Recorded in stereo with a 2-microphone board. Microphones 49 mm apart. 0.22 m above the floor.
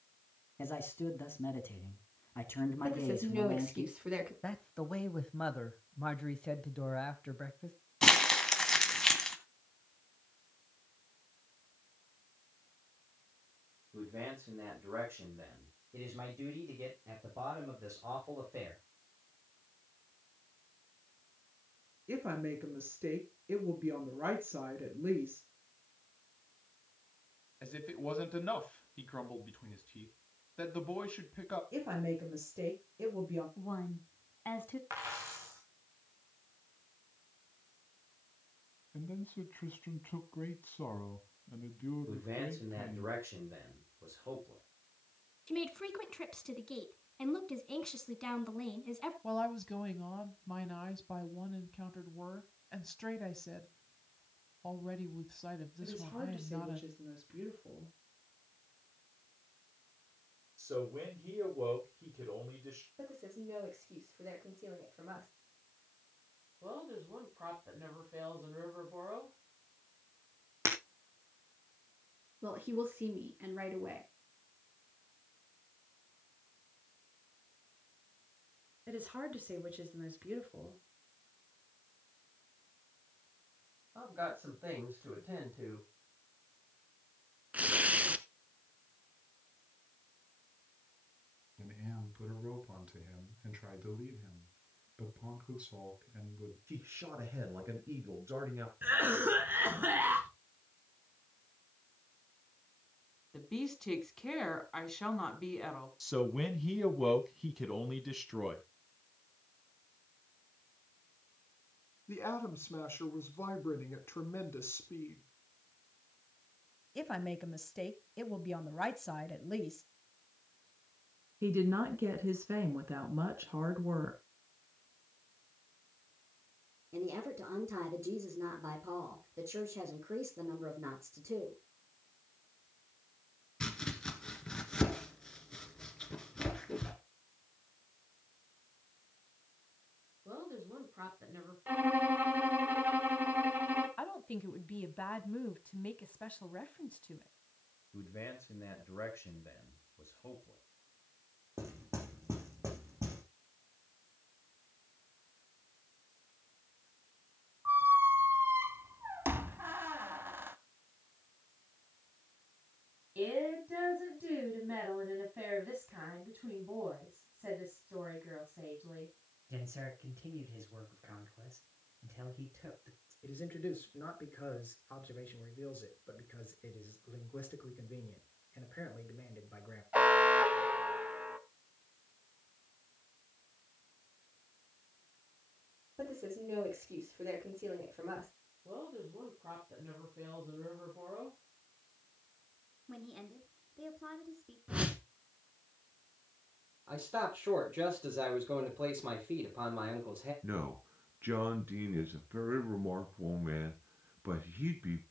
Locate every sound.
0.6 s a man speaking: 50° left (ahead or behind), 2 m
2.8 s a woman speaking: 25° right (ahead or behind), 2.5 m
4.4 s a man speaking: 20° left (ahead or behind), 1.0 m
8.0 s crumpling: 10° left (ahead or behind), 1.8 m
13.9 s a man speaking: 55° right (ahead or behind), 9 m
15.9 s a man speaking: 80° right, 8 m
22.1 s a woman speaking: 50° right (ahead or behind), 3.5 m
27.6 s a man speaking: 25° left (ahead or behind), 1.7 m
31.7 s a woman speaking: 70° right (ahead or behind), 6.5 m
33.6 s a woman speaking: 45° left (ahead or behind), 2 m
34.9 s a dropped coin: 90° right, 5 m
38.9 s a man speaking: 40° left (ahead or behind), 1.6 m
42.1 s a man speaking: 65° right (ahead or behind), 6.5 m
45.5 s a woman speaking: 10° left (ahead or behind), 2.5 m
49.2 s a woman speaking: 10° left (ahead or behind), 1.2 m
55.8 s a woman speaking: 25° right (ahead or behind), 4.5 m
60.6 s a man speaking: 80° right, 8.5 m
63.0 s a woman speaking: 85° right, 8.5 m
66.6 s a woman speaking: 45° right (ahead or behind), 9.5 m
70.7 s breaking glass: 75° right (ahead or behind), 3.5 m
72.4 s a woman speaking: 45° right (ahead or behind), 3.5 m
78.9 s a woman speaking: 35° right (ahead or behind), 3.5 m
84.0 s a woman speaking: 45° right (ahead or behind), 8.5 m
87.5 s tearing paper: 30° right (ahead or behind), 0.6 m
91.6 s a man speaking: 25° right (ahead or behind), 4 m
96.7 s a man speaking: 70° right (ahead or behind), 4 m
98.8 s a cough: 45° right (ahead or behind), 2 m
103.3 s a woman speaking: 10° left (ahead or behind), 2.5 m
106.0 s a man speaking: 5° right (ahead or behind), 1.4 m
112.1 s a woman speaking: 55° left (ahead or behind), 2.5 m
117.0 s a woman speaking: 5° left (ahead or behind), 1.2 m
121.4 s a woman speaking: 60° right (ahead or behind), 2 m
126.9 s a woman speaking: 70° right (ahead or behind), 4 m
133.6 s chopping: 15° left (ahead or behind), 2 m
140.2 s a woman speaking: 70° right (ahead or behind), 4 m
141.7 s a violin: 45° right (ahead or behind), 2 m
144.0 s a woman speaking: 30° left (ahead or behind), 1.2 m
147.9 s a man speaking: 65° left (ahead or behind), 3 m
151.6 s knocking: 75° right (ahead or behind), 4.5 m
157.7 s a squeak: 50° right (ahead or behind), 0.5 m
163.2 s a woman speaking: 40° right (ahead or behind), 8.5 m
169.5 s a man speaking: 70° right (ahead or behind), 6.5 m
173.2 s a man speaking: 35° left (ahead or behind), 3 m
179.9 s an alarm: 30° right (ahead or behind), 0.9 m
186.0 s a woman speaking: 70° right (ahead or behind), 7 m
188.7 s a woman speaking: 70° right (ahead or behind), 6 m
192.9 s a woman speaking: centre (ahead or behind), 3.5 m
194.7 s a whoosh: 25° right (ahead or behind), 1.9 m
196.9 s a man speaking: 45° right (ahead or behind), 5.5 m
200.4 s a man speaking: 50° right (ahead or behind), 2.5 m